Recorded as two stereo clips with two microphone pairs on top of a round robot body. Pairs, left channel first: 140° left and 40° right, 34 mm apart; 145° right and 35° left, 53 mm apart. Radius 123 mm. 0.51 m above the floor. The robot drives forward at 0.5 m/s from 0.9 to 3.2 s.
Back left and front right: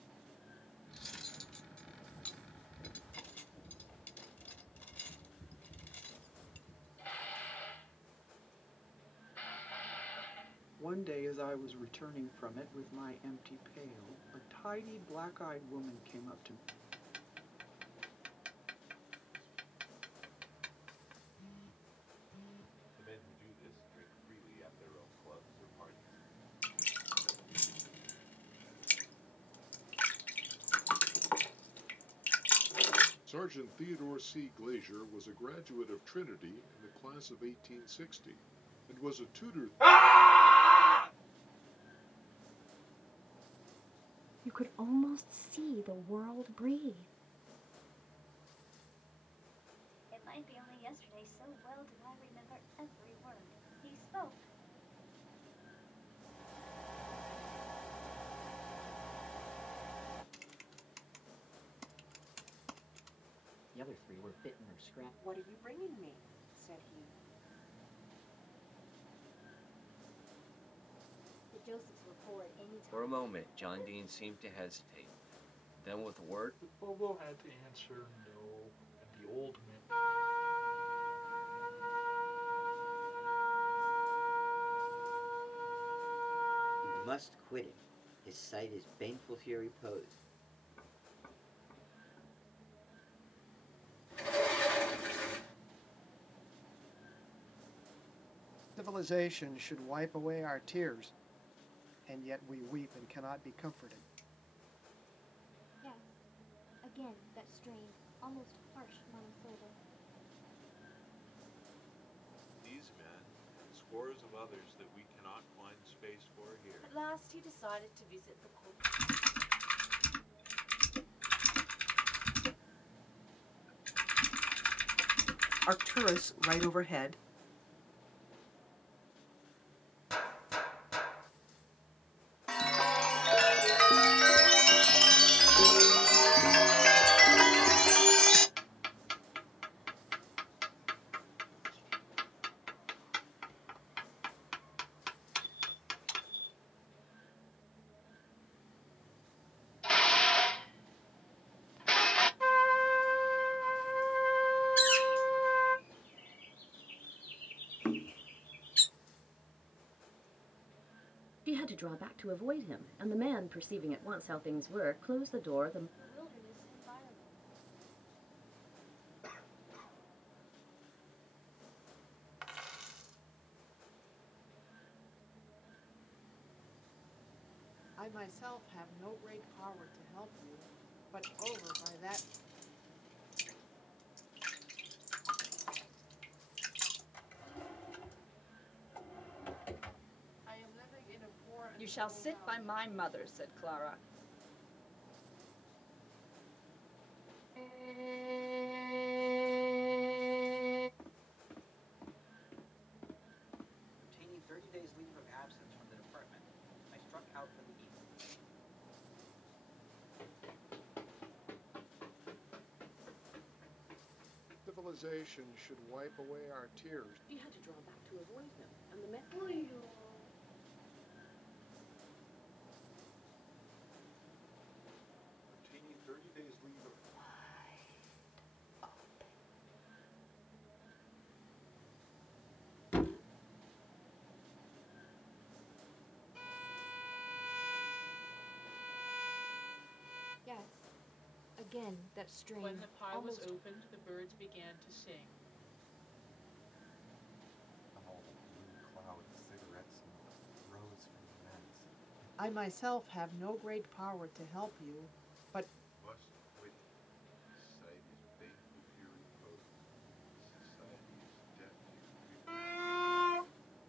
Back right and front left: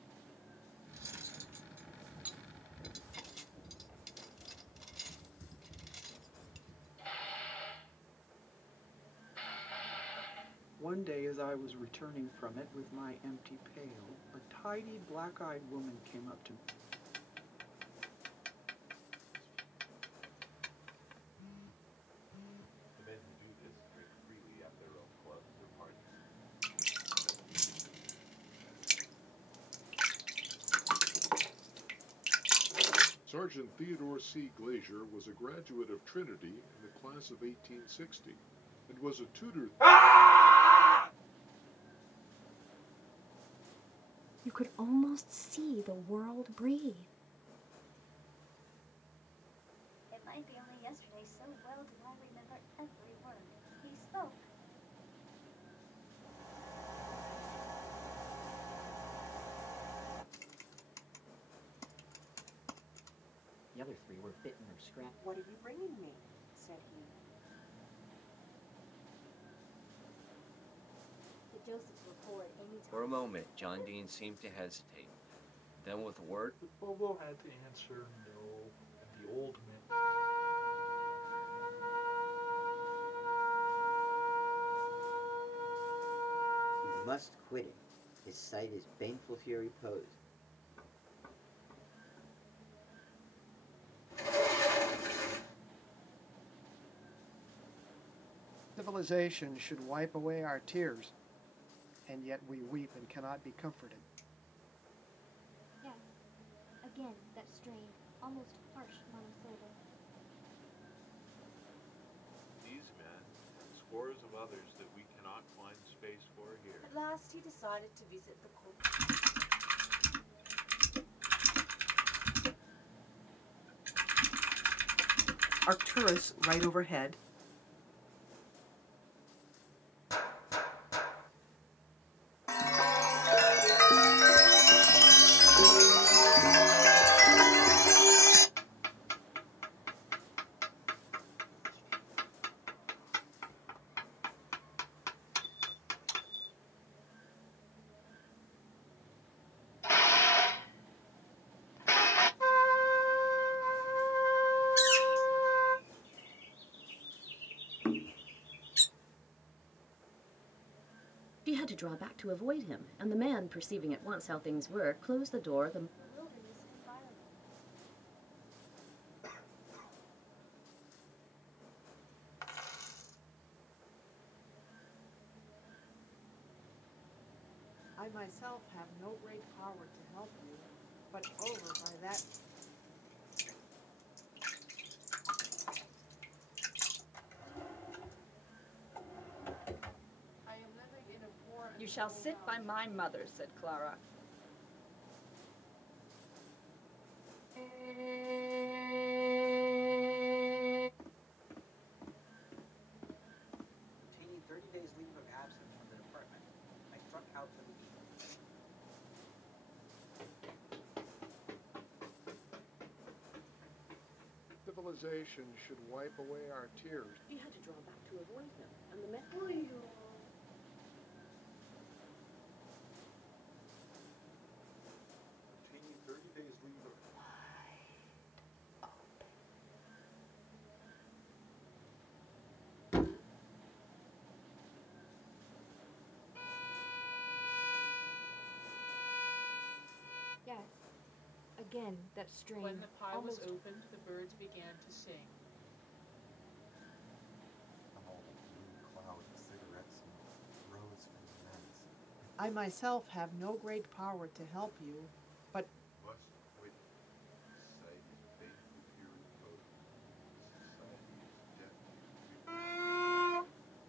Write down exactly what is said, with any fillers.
One day as I was returning from it with my empty pail, a tidy black-eyed woman came up to me. The men who do this drink freely at their own clubs or parties. Sergeant Theodore C. Glazier was a graduate of Trinity in the class of eighteen sixty and was a tutor. You could almost see the world breathe. It might be only yesterday, so well did I remember every word he spoke. The other three were bitten or scratched. "What are you bringing me?" said he. The Josephs were poor at any time. For a moment, John Dean seemed to hesitate. Then with a word, Bobo had to answer no, and the old man... You must quit him. His sight is baneful here reposed. Civilization should wipe away our tears, and yet we weep and cannot be comforted. Yes, again that strained, almost harsh monosyllable. These men, and scores of others that we cannot find space for here. At last he decided to visit the corporate... Arcturus right overhead. She had to draw back to avoid him, and the man, perceiving at once how things were, closed the door. The, the wilderness environment. I myself have no great power to help you, but over by that... I am living in a poor and... You shall sit house. By my mother, said Clara. Obtaining thirty days leave of absence from the department, I struck out for the East. Civilization should wipe away our tears. She had to draw back to avoid him, and the man... Obtaining thirty days leave of... Wide open. Yes. Again, that strain. When the pie almost... was opened, the birds began to sing. A foul blue cloud of cigarette smoke rose from the vents. I myself have no great power to help you, but... You must quit him. His sight is baneful here reposed. Society is deaf to your fear.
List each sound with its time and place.
0.9 s cutlery clinking: 60° left, 1.2 m; by 6.9 s 120° left, 1.2 m
7.0 s dishes clattering: 145° left, 1.5 m
10.8 s a woman speaking: 150° left, 1.3 m
16.7 s ticking: 75° right, 0.9 m
21.4 s a phone buzzing: straight behind, 2.5 m
23.0 s a man speaking: straight behind, 3 m
26.6 s dripping: 110° left, 0.6 m
33.3 s a man speaking: 175° left, 0.9 m
39.8 s a scream: 165° right, 2 m
44.5 s a woman speaking: 15° right, 0.8 m
50.1 s a woman speaking: 175° right, 4 m
56.2 s a rattle: 160° right, 4 m
60.3 s typing on a keyboard: 130° right, 0.7 m
63.7 s a man speaking: 150° left, 1.1 m
65.2 s a woman speaking: 175° right, 3.5 m
71.5 s a woman speaking: 155° right, 3 m
72.9 s a man speaking: 125° left, 1.1 m
76.6 s a man speaking: 155° right, 1.8 m
79.9 s a trumpet: 150° right, 1.2 m
86.8 s a man speaking: 140° right, 1.5 m
90.7 s tapping: 160° left, 1.6 m
94.1 s a sliding door: 165° right, 2.5 m
98.8 s a man speaking: 55° left, 0.8 m
104.2 s a finger snap: straight behind, 3 m
105.8 s a woman speaking: 100° left, 1.2 m
112.6 s a man speaking: 175° left, 1.2 m
116.8 s a woman speaking: 160° right, 3 m
118.8 s typing on a keyboard: 95° left, 1.1 m
125.7 s a woman speaking: 155° left, 1.2 m
130.1 s a gunshot: 140° right, 1.2 m
132.5 s a chime: 165° right, 0.8 m
138.6 s ticking: 145° right, 1.4 m
145.3 s a squeak: 155° right, 2.5 m
149.8 s dishes clattering: 170° right, 0.9 m
152.4 s a trumpet: 135° right, 1.0 m
154.8 s a bird: 170° left, 2 m
157.8 s knocking: 155° left, 0.7 m
161.5 s a woman speaking: 30° right, 0.9 m
166.0 s a woman speaking: 175° right, 2 m
169.2 s a cough: 170° right, 3.5 m
172.4 s a dropped coin: 115° right, 0.6 m
178.0 s a woman speaking: 170° right, 1.3 m
181.2 s dripping: 160° right, 1.5 m
187.1 s a drawer: 165° left, 2 m
190.5 s a woman speaking: straight behind, 4 m
191.8 s a woman speaking: 155° left, 1.4 m
197.6 s a violin: 65° left, 0.8 m
201.0 s footsteps: 165° right, 2.5 m; by 203.7 s 150° left, 1.1 m
204.0 s a man speaking: 160° right, 2 m
208.2 s tearing paper: 155° right, 2 m
210.2 s running footsteps: 115° left, 1.0 m; by 214.6 s 160° right, 3 m
214.7 s a man speaking: 120° right, 0.7 m
217.3 s a woman speaking: 160° left, 1.6 m
219.3 s a child speaking: straight behind, 2.5 m
225.5 s a man speaking: straight behind, 4 m
227.1 s whispering: 155° left, 2 m
232.9 s a thud: 175° left, 1.1 m
236.3 s a violin: 120° right, 1.3 m
240.5 s a woman speaking: 170° left, 1.1 m
242.6 s a woman speaking: 170° right, 2 m
247.7 s a man speaking: 170° right, 2.5 m
252.4 s a woman speaking: 105° left, 1.2 m
255.7 s a man speaking: 175° left, 3.5 m
262.5 s a shout: 175° right, 3 m